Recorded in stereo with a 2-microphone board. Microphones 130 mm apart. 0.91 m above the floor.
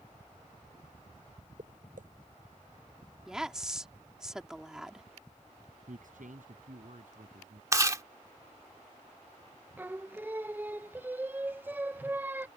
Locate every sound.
1.6 s footsteps: 80° right
3.3 s a woman speaking: 5° right (ahead or behind)
5.9 s a man speaking: 85° right
7.7 s chewing: 25° right (ahead or behind)
9.8 s singing: 15° right (ahead or behind)